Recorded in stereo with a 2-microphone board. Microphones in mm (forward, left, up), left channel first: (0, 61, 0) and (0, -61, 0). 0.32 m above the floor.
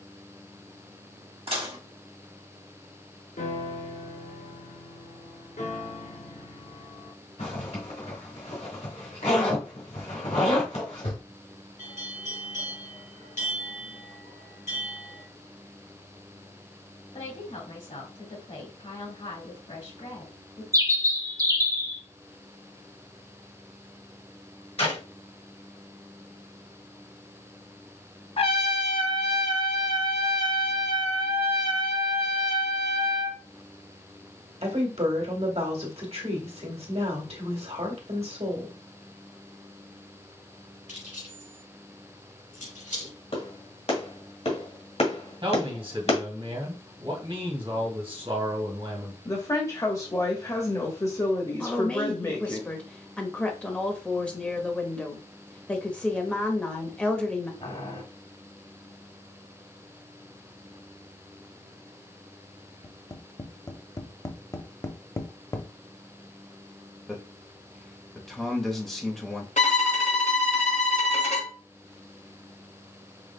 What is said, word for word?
But I did help myself to the plate piled high with fresh bread. Every bird on the boughs of the tree sings now to his heart and soul. Tell me, said the young man, what means all this sorrow and lament? The French housewife has no facilities oh, for me, bread making. He whispered, and crept on all fours near the window. They could see a man now, an elderly man. But, but Tom doesn't seem to want...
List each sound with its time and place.
1.5 s dishes clattering: 45° right (ahead or behind), 1.2 m
3.4 s a piano: 70° left (ahead or behind), 0.9 m
7.4 s a zipper: 60° left (ahead or behind), 2 m
11.8 s a bell: 80° left, 3.5 m
17.1 s a woman speaking: 55° left (ahead or behind), 2 m
20.7 s a bird: 25° right (ahead or behind), 0.7 m
24.8 s a clap: 50° left (ahead or behind), 2 m
28.4 s a trumpet: 45° left (ahead or behind), 0.6 m
34.6 s a woman speaking: 50° right (ahead or behind), 1.5 m
40.9 s keys jangling: 80° left, 3 m
43.3 s a clap: 55° left (ahead or behind), 1.9 m
45.4 s a man speaking: 40° right (ahead or behind), 2.0 m
49.2 s a woman speaking: 25° left (ahead or behind), 1.0 m
51.6 s a woman speaking: 10° left (ahead or behind), 0.9 m
57.6 s boiling: 50° left (ahead or behind), 2 m
62.8 s tapping: 25° left (ahead or behind), 0.6 m
67.1 s a man speaking: 5° left (ahead or behind), 0.9 m
69.6 s a violin: 65° left (ahead or behind), 0.8 m